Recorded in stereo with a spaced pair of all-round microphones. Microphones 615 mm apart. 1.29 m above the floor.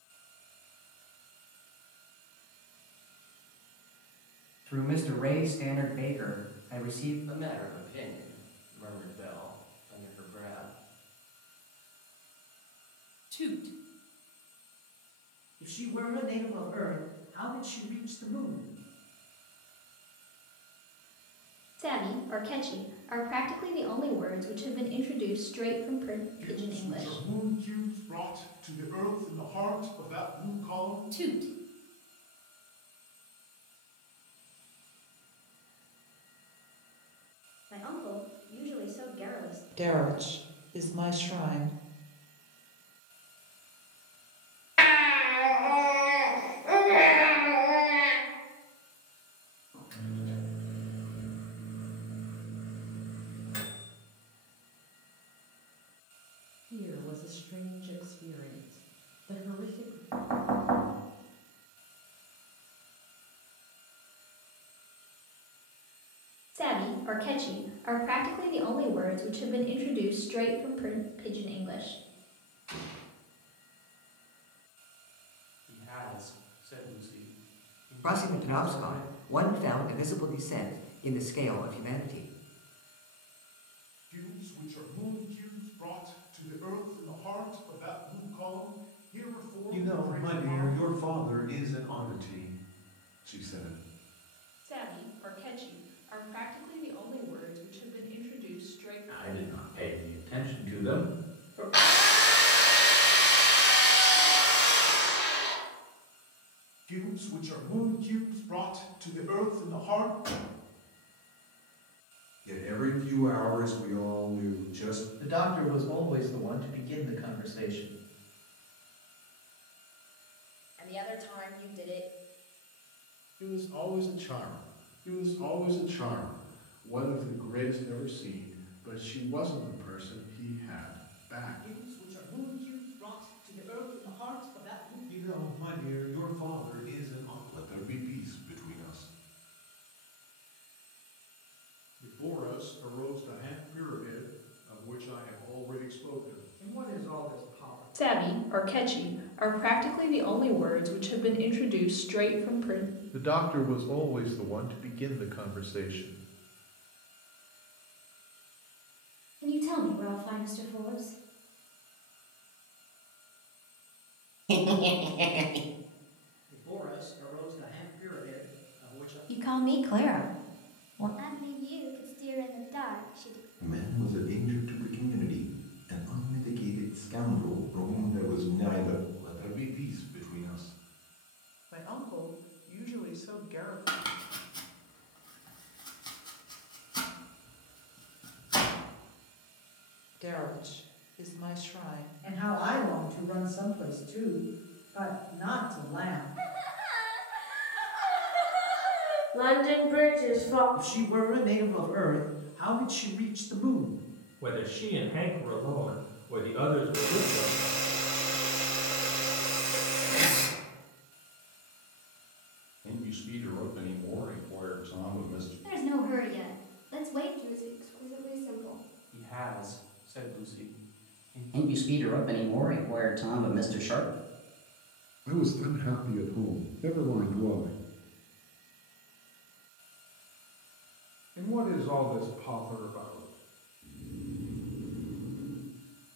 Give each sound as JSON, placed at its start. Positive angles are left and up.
{"t": 4.7, "sound": "a man speaking", "side_deg": 5, "distance_m": 1.3}
{"t": 7.3, "sound": "a woman speaking", "side_deg": 60, "distance_m": 1.3}
{"t": 13.3, "sound": "a woman speaking", "side_deg": 40, "distance_m": 0.7}
{"t": 15.6, "sound": "a man speaking", "side_deg": 20, "distance_m": 1.7}
{"t": 21.8, "sound": "a woman speaking", "side_deg": 0, "distance_m": 1.0}
{"t": 26.4, "sound": "a man speaking", "side_deg": 75, "distance_m": 1.8}
{"t": 31.1, "sound": "a woman speaking", "side_deg": -55, "distance_m": 1.2}
{"t": 37.7, "sound": "a woman speaking", "side_deg": 60, "distance_m": 1.7}
{"t": 39.7, "sound": "a woman speaking", "side_deg": -10, "distance_m": 0.6}
{"t": 44.8, "sound": "a baby crying", "side_deg": 55, "distance_m": 1.7}
{"t": 49.7, "sound": "a microwave", "side_deg": 20, "distance_m": 0.9}
{"t": 56.7, "sound": "a woman speaking", "side_deg": -15, "distance_m": 0.8}
{"t": 60.1, "sound": "knocking", "side_deg": -45, "distance_m": 1.2}
{"t": 66.5, "sound": "a woman speaking", "side_deg": -5, "distance_m": 1.1}
{"t": 72.7, "sound": "an explosion", "side_deg": -25, "distance_m": 0.9}
{"t": 75.7, "sound": "a man speaking", "side_deg": 25, "distance_m": 1.4}
{"t": 78.0, "sound": "a man speaking", "side_deg": 35, "distance_m": 0.5}
{"t": 84.1, "sound": "a man speaking", "side_deg": 25, "distance_m": 1.6}
{"t": 89.7, "sound": "a man speaking", "side_deg": 40, "distance_m": 1.3}
{"t": 94.7, "sound": "a woman speaking", "side_deg": -40, "distance_m": 1.0}
{"t": 99.1, "sound": "a man speaking", "side_deg": 50, "distance_m": 1.8}
{"t": 101.7, "sound": "a drill", "side_deg": 20, "distance_m": 0.6}
{"t": 106.9, "sound": "a man speaking", "side_deg": 55, "distance_m": 1.2}
{"t": 110.2, "sound": "a pop", "side_deg": 60, "distance_m": 1.8}
{"t": 112.5, "sound": "a man speaking", "side_deg": 70, "distance_m": 1.7}
{"t": 115.2, "sound": "a man speaking", "side_deg": 40, "distance_m": 1.8}
{"t": 120.8, "sound": "a woman speaking", "side_deg": 65, "distance_m": 0.7}
{"t": 123.4, "sound": "a man speaking", "side_deg": 75, "distance_m": 0.7}
{"t": 125.0, "sound": "a man speaking", "side_deg": 30, "distance_m": 1.3}
{"t": 131.6, "sound": "a man speaking", "side_deg": 25, "distance_m": 1.3}
{"t": 135.1, "sound": "a man speaking", "side_deg": 45, "distance_m": 1.0}
{"t": 137.5, "sound": "a man speaking", "side_deg": 50, "distance_m": 0.9}
{"t": 142.0, "sound": "a man speaking", "side_deg": 35, "distance_m": 0.7}
{"t": 146.6, "sound": "a man speaking", "side_deg": 85, "distance_m": 1.4}
{"t": 147.9, "sound": "a woman speaking", "side_deg": 70, "distance_m": 0.7}
{"t": 153.1, "sound": "a man speaking", "side_deg": 5, "distance_m": 0.6}
{"t": 159.4, "sound": "a woman speaking", "side_deg": 80, "distance_m": 1.6}
{"t": 164.5, "sound": "laughter", "side_deg": -55, "distance_m": 0.8}
{"t": 166.5, "sound": "a man speaking", "side_deg": 20, "distance_m": 1.8}
{"t": 169.3, "sound": "a woman speaking", "side_deg": 45, "distance_m": 0.7}
{"t": 171.2, "sound": "a woman speaking", "side_deg": -45, "distance_m": 0.6}
{"t": 173.6, "sound": "a man speaking", "side_deg": 75, "distance_m": 1.5}
{"t": 179.2, "sound": "a man speaking", "side_deg": 50, "distance_m": 2.0}
{"t": 181.7, "sound": "a woman speaking", "side_deg": 45, "distance_m": 0.7}
{"t": 183.9, "sound": "chopping", "side_deg": 10, "distance_m": 0.5}
{"t": 190.2, "sound": "a woman speaking", "side_deg": 85, "distance_m": 0.7}
{"t": 192.2, "sound": "a woman speaking", "side_deg": 45, "distance_m": 1.9}
{"t": 196.4, "sound": "laughter", "side_deg": -50, "distance_m": 0.7}
{"t": 199.3, "sound": "singing", "side_deg": 20, "distance_m": 1.2}
{"t": 200.8, "sound": "a man speaking", "side_deg": 20, "distance_m": 0.7}
{"t": 204.4, "sound": "a man speaking", "side_deg": -25, "distance_m": 0.9}
{"t": 206.9, "sound": "a buzzer", "side_deg": -60, "distance_m": 0.8}
{"t": 212.8, "sound": "a man speaking", "side_deg": 65, "distance_m": 0.9}
{"t": 215.6, "sound": "a woman speaking", "side_deg": 30, "distance_m": 1.2}
{"t": 217.4, "sound": "a woman speaking", "side_deg": 70, "distance_m": 1.5}
{"t": 219.1, "sound": "a man speaking", "side_deg": 65, "distance_m": 1.9}
{"t": 221.5, "sound": "a man speaking", "side_deg": -40, "distance_m": 1.2}
{"t": 225.3, "sound": "a man speaking", "side_deg": -15, "distance_m": 0.5}
{"t": 231.4, "sound": "a man speaking", "side_deg": -35, "distance_m": 0.7}
{"t": 233.8, "sound": "snoring", "side_deg": 5, "distance_m": 1.2}